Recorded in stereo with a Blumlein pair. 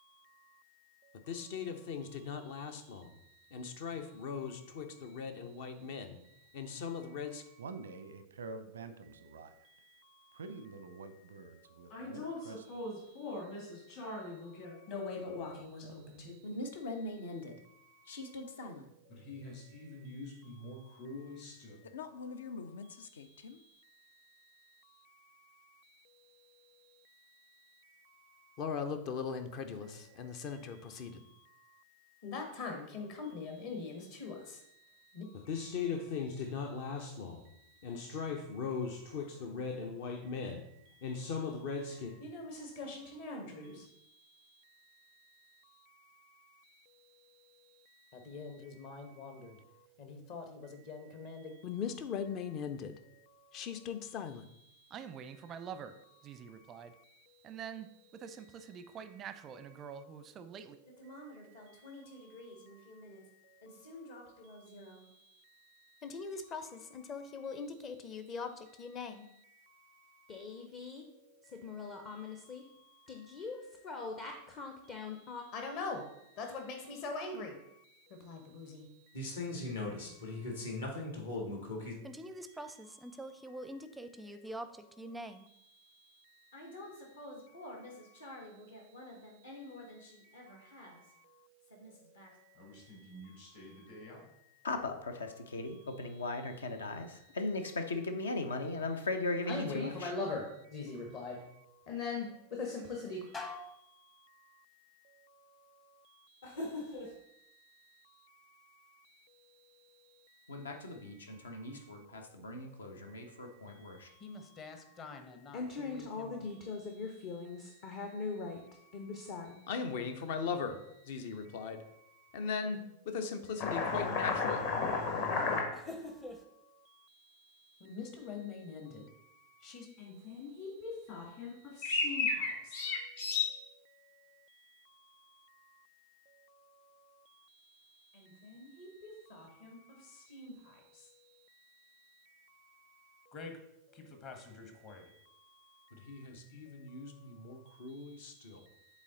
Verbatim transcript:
But this state of things did not last long, and strife rose twixt the red and white men, and some of the reds... One day a pair of bantams arrived, pretty little white birds with... I don't suppose poor Missus Charlie will get... No way but walking was open to. When Mister Redmayne ended, she stood silent. But he has even used me more cruelly still. That not one of your movements escaped him? Laura looked a little incredulous, and the senator proceeded. In that time came a company of Indians to us. But this state of things did not last long, and strife rose twixt the red and white men, and some of the redskins... You know Missus Gushington Andrews? At the end his mind wandered, and he thought he was again commanding... When Mister Redmayne ended, she stood silent. I am waiting for my lover, Zizi replied. And then, with a simplicity quite natural in a girl who was so lately... The thermometer fell twenty-two degrees in a few minutes, and soon dropped below zero. Continue this process until he will indicate to you the object you name. Davy, said Marilla ominously, did you throw that conch down off... I don't know. That's what makes me so angry, replied the Woozy. These things he noticed, but he could see nothing to hold Mukoki... Continue this process until he will indicate to you the object you name. I don't suppose poor Missus Charlie will get one of them any more than she ever has, said Missus Bat. I was thinking you'd stay the day out. Papa, protested Katie, opening wide her candid eyes. I didn't expect you to give me any money, and I'm afraid you're giving me too much. I'm waiting for my lover, Zizi replied. And then, with a simplicity... Went back to the beach and turning eastward past the burning enclosure made for a point where he must ask Dinah not Entering into all the details of your feelings, I have no right, and besides... I am waiting for my lover, Zizi replied. And then, with a simplicity quite natural... When Mister Redmayne ended, she's... And then he bethought him of Spoonhouse. And then he bethought him of steam pipes. Greg, keep the passengers quiet. But he has even used me more cruelly still.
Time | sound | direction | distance
1.1 | a man speaking | 55° left | 0.8 m
7.6 | a man speaking | 70° right | 0.6 m
11.9 | a woman speaking | 50° left | 3.5 m
14.9 | a woman speaking | 50° left | 2.5 m
16.4 | a woman speaking | 60° left | 0.9 m
19.1 | a man speaking | 45° left | 4 m
21.8 | a woman speaking | 65° left | 0.5 m
28.6 | a man speaking | 40° left | 0.6 m
32.2 | a man speaking | 50° left | 1.5 m
35.3 | a man speaking | 50° left | 0.7 m
42.2 | a woman speaking | 55° left | 2 m
48.1 | a man speaking | 45° left | 1.1 m
51.6 | a woman speaking | 35° left | 0.6 m
54.9 | a man speaking | 30° right | 0.5 m
60.9 | a woman speaking | 60° left | 2 m
66.0 | a woman speaking | 30° left | 0.7 m
70.3 | a woman speaking | 35° left | 0.7 m
75.5 | a woman speaking | 45° left | 1.2 m
79.1 | a man speaking | 65° left | 1.8 m
82.0 | a woman speaking | 5° right | 0.5 m
86.5 | a woman speaking | 70° left | 1.9 m
92.5 | a man speaking | 60° left | 3.5 m
94.7 | a man speaking | 70° left | 0.7 m
99.5 | a man speaking | 45° left | 1.1 m
103.3 | dishes clattering | 20° left | 0.9 m
106.4 | laughter | 55° left | 1.4 m
110.5 | a man speaking | 70° left | 0.9 m
114.2 | a woman speaking | 30° left | 0.9 m
115.5 | a woman speaking | 45° left | 0.8 m
119.7 | a man speaking | 55° left | 0.7 m
123.6 | chopping | 50° left | 1.4 m
125.7 | laughter | 20° left | 0.7 m
127.8 | a woman speaking | 45° left | 1.6 m
130.0 | a woman speaking | 45° left | 2.5 m
131.8 | a bird | 55° left | 1.1 m
138.1 | a woman speaking | 60° left | 2.5 m
143.3 | a man speaking | 40° left | 1.3 m
145.9 | a man speaking | 60° left | 0.9 m